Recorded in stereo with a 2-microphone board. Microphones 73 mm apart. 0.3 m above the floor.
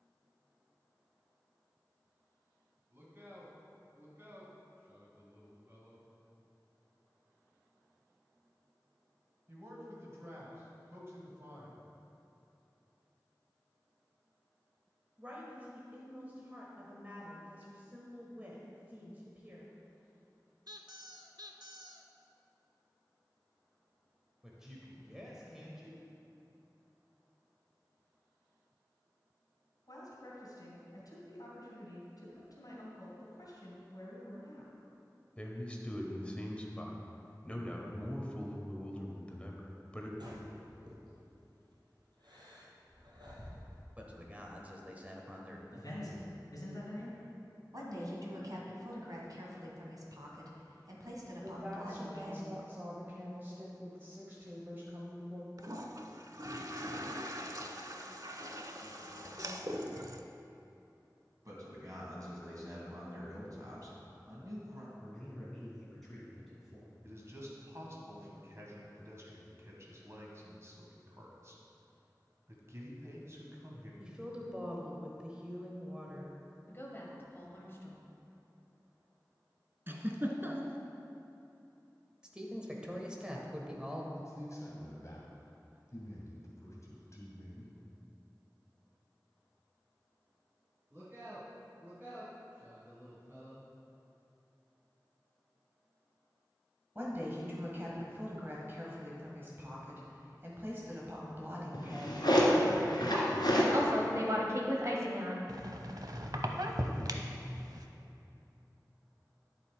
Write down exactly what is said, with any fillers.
Look out! Look out! shouted the little fellow. He worked with the traps, coaxing the fire. Right into the inmost heart of a matter does her simple wit seem to peer. But you can guess, can't you? Whilst breakfasting, I took the opportunity to put to my uncle the question where we were now. There he stood in the same spot, no doubt more full of bewilderment than ever, but it... But to the gods, as they sat upon their... The Fenton, isn't that the name? One day he drew a cabinet photograph carefully from his pocket and placed it upon the a blotting pad. The bats saw the candlestick with the six tapers coming before the... But to the gods, as they sat upon their hilltops, a new crop may immediately retreat into the form. It is just possible for the casual pedestrian to catch his legs in the silky carpets. But giddy pigs who come here... He filled a bottle with the healing water. We go back to Paul Armstrong. Stephen's victorious death would be all... What's the excitement about? demanded the first of the two men. Look out! Look out! shouted the little fellow. One day he drew a cabinet photograph carefully from his pocket and placed it upon the blotting pad. Also, they bought a cake with icing on.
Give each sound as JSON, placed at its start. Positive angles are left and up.
{"t": 2.9, "sound": "a man speaking", "side_deg": -30, "distance_m": 2.5}
{"t": 9.5, "sound": "a man speaking", "side_deg": -35, "distance_m": 2.0}
{"t": 15.2, "sound": "a woman speaking", "side_deg": -25, "distance_m": 1.2}
{"t": 20.7, "sound": "a squeak", "side_deg": -75, "distance_m": 0.6}
{"t": 24.4, "sound": "a man speaking", "side_deg": -5, "distance_m": 1.1}
{"t": 29.9, "sound": "a woman speaking", "side_deg": 60, "distance_m": 2.5}
{"t": 35.4, "sound": "a man speaking", "side_deg": 15, "distance_m": 1.0}
{"t": 40.2, "sound": "breathing", "side_deg": -80, "distance_m": 1.9}
{"t": 44.0, "sound": "a man speaking", "side_deg": -20, "distance_m": 1.0}
{"t": 45.7, "sound": "a man speaking", "side_deg": 55, "distance_m": 3.0}
{"t": 47.7, "sound": "a woman speaking", "side_deg": -60, "distance_m": 1.7}
{"t": 51.4, "sound": "a woman speaking", "side_deg": -30, "distance_m": 1.0}
{"t": 55.6, "sound": "a toilet flushing", "side_deg": -55, "distance_m": 0.5}
{"t": 61.5, "sound": "a man speaking", "side_deg": -50, "distance_m": 2.5}
{"t": 65.0, "sound": "a man speaking", "side_deg": 5, "distance_m": 2.0}
{"t": 67.0, "sound": "a man speaking", "side_deg": -40, "distance_m": 1.6}
{"t": 74.0, "sound": "a woman speaking", "side_deg": -15, "distance_m": 1.0}
{"t": 76.7, "sound": "a woman speaking", "side_deg": 30, "distance_m": 1.4}
{"t": 79.9, "sound": "a giggle", "side_deg": -30, "distance_m": 0.9}
{"t": 82.2, "sound": "a man speaking", "side_deg": -10, "distance_m": 1.0}
{"t": 84.1, "sound": "a man speaking", "side_deg": 45, "distance_m": 2.0}
{"t": 90.9, "sound": "a man speaking", "side_deg": -30, "distance_m": 3.0}
{"t": 97.0, "sound": "a woman speaking", "side_deg": -30, "distance_m": 1.4}
{"t": 101.7, "sound": "a drawer", "side_deg": 80, "distance_m": 1.9}
{"t": 103.7, "sound": "a woman speaking", "side_deg": -45, "distance_m": 1.3}
{"t": 105.5, "sound": "a squeak", "side_deg": -65, "distance_m": 0.6}